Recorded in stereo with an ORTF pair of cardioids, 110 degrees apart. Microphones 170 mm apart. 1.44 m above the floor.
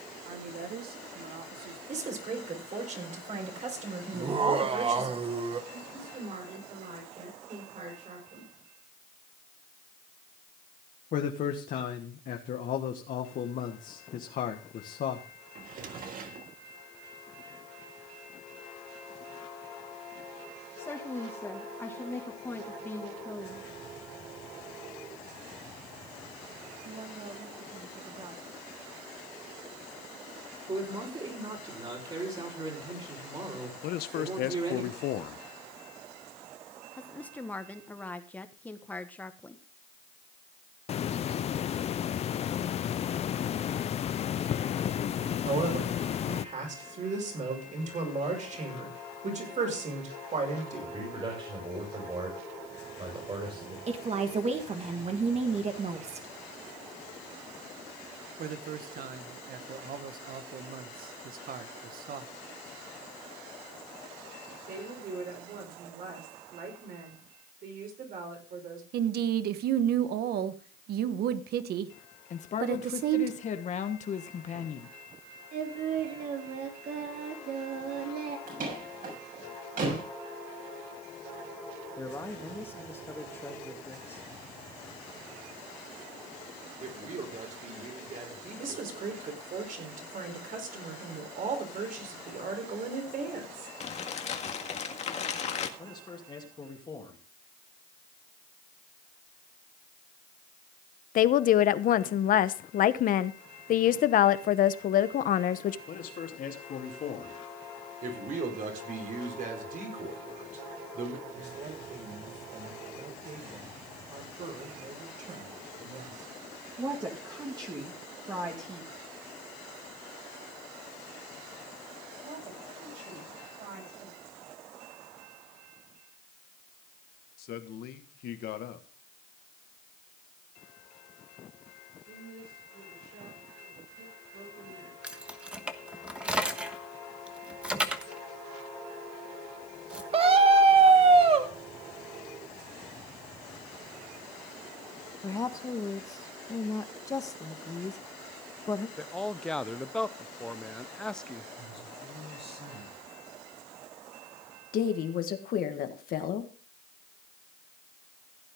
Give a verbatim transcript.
Army letters from the officers. This was great good fortune to find a customer who knew all the versions. Mister Martin Elijah came card sharply. For the first time, after all those awful months, his heart was soft. Certainly, sir. I shall make a point of being at home. But if Martha Ignatyevna carries out her intention tomorrow, let us first ask for reform. Hasn't Mister Marvin arrived yet? He inquired sharply. However, he passed through the smoke into a large chamber, which at first seemed quite empty. The reproduction of a work of art by the artist. It flies away from him when he may need it most. For the first time, after all those awful months, his heart was soft. They will do it at once unless, like men, they use the ballot for those... Indeed, if you knew all, you would pity. And Sparta twisted same... his head round to his companion. There lie many undiscovered treasure bricks. This was great good fortune to find a customer who knew all the versions of the article in advance. Let us first ask for reform. They will do it at once unless, like men, they use the ballot for those political honors which... Let us first ask for reform. If real ducks be used as decoy birds, the... What a country, cried he. What a country, cried he. Suddenly, he got up. Perhaps her words were not just like these, but... They all gathered about the poor man, asking him. Davy was a queer little fellow.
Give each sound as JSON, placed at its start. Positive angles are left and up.
{"t": 0.2, "sound": "a woman speaking", "azimuth_deg": -65, "distance_m": 2.5}
{"t": 1.9, "sound": "a woman speaking", "azimuth_deg": -45, "distance_m": 4.5}
{"t": 4.1, "sound": "laughter", "azimuth_deg": -35, "distance_m": 1.4}
{"t": 5.7, "sound": "a woman speaking", "azimuth_deg": -45, "distance_m": 6.5}
{"t": 11.1, "sound": "a man speaking", "azimuth_deg": 55, "distance_m": 1.5}
{"t": 15.6, "sound": "a drawer", "azimuth_deg": -60, "distance_m": 1.7}
{"t": 20.8, "sound": "a woman speaking", "azimuth_deg": 10, "distance_m": 2.0}
{"t": 26.9, "sound": "a woman speaking", "azimuth_deg": -35, "distance_m": 2.0}
{"t": 30.7, "sound": "a man speaking", "azimuth_deg": -35, "distance_m": 4.5}
{"t": 33.8, "sound": "a man speaking", "azimuth_deg": 70, "distance_m": 1.0}
{"t": 37.0, "sound": "a woman speaking", "azimuth_deg": 10, "distance_m": 1.5}
{"t": 40.9, "sound": "a hiss", "azimuth_deg": 40, "distance_m": 0.5}
{"t": 45.5, "sound": "a man speaking", "azimuth_deg": -45, "distance_m": 5.5}
{"t": 50.8, "sound": "a man speaking", "azimuth_deg": -30, "distance_m": 5.0}
{"t": 53.9, "sound": "a woman speaking", "azimuth_deg": -40, "distance_m": 1.8}
{"t": 58.4, "sound": "a man speaking", "azimuth_deg": -60, "distance_m": 1.5}
{"t": 64.7, "sound": "a woman speaking", "azimuth_deg": -60, "distance_m": 5.0}
{"t": 68.9, "sound": "a woman speaking", "azimuth_deg": -70, "distance_m": 1.2}
{"t": 72.3, "sound": "a man speaking", "azimuth_deg": 45, "distance_m": 1.3}
{"t": 75.5, "sound": "singing", "azimuth_deg": -65, "distance_m": 3.0}
{"t": 78.5, "sound": "a door slam", "azimuth_deg": -55, "distance_m": 6.0}
{"t": 82.0, "sound": "a man speaking", "azimuth_deg": 15, "distance_m": 2.0}
{"t": 86.8, "sound": "a man speaking", "azimuth_deg": -45, "distance_m": 5.0}
{"t": 88.6, "sound": "a woman speaking", "azimuth_deg": -55, "distance_m": 4.0}
{"t": 93.8, "sound": "crumpling", "azimuth_deg": 40, "distance_m": 1.7}
{"t": 95.8, "sound": "a man speaking", "azimuth_deg": 25, "distance_m": 2.5}
{"t": 101.2, "sound": "a woman speaking", "azimuth_deg": 55, "distance_m": 0.9}
{"t": 105.9, "sound": "a man speaking", "azimuth_deg": 55, "distance_m": 2.5}
{"t": 108.0, "sound": "a man speaking", "azimuth_deg": -55, "distance_m": 4.5}
{"t": 111.3, "sound": "a man speaking", "azimuth_deg": -50, "distance_m": 5.0}
{"t": 116.8, "sound": "a woman speaking", "azimuth_deg": -25, "distance_m": 2.5}
{"t": 122.2, "sound": "a woman speaking", "azimuth_deg": -60, "distance_m": 9.0}
{"t": 127.4, "sound": "a man speaking", "azimuth_deg": 65, "distance_m": 1.6}
{"t": 132.1, "sound": "a woman speaking", "azimuth_deg": -70, "distance_m": 6.5}
{"t": 135.0, "sound": "keys jangling", "azimuth_deg": -5, "distance_m": 1.2}
{"t": 140.1, "sound": "a scream", "azimuth_deg": -35, "distance_m": 1.0}
{"t": 145.2, "sound": "a woman speaking", "azimuth_deg": 20, "distance_m": 1.2}
{"t": 149.0, "sound": "a man speaking", "azimuth_deg": 5, "distance_m": 0.7}
{"t": 151.6, "sound": "a man speaking", "azimuth_deg": -40, "distance_m": 6.0}
{"t": 154.7, "sound": "a woman speaking", "azimuth_deg": 60, "distance_m": 1.6}